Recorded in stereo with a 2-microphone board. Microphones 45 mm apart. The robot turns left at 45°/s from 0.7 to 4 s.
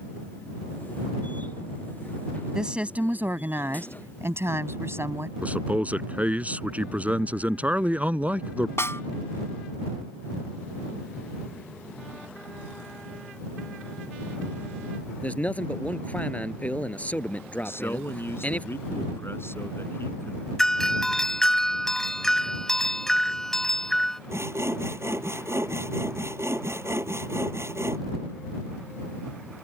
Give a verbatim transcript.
This system was organized, and times were somewhat... The supposed case which he presents is entirely unlike the... There's nothing but one quinine pill and a soda mint drop Sell in it. And use and the if... recoil press so that he can...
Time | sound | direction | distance
2.5 | a woman speaking | 15° right | ?
5.4 | a man speaking | 35° right (ahead or behind) | ?
8.8 | a snare drum | 70° left (ahead or behind) | ?
15.2 | a man speaking | 30° left (ahead or behind) | ?
17.6 | a man speaking | 60° left (ahead or behind) | ?
20.6 | a doorbell | 10° left (ahead or behind) | ?
24.3 | sawing | 75° right (ahead or behind) | ?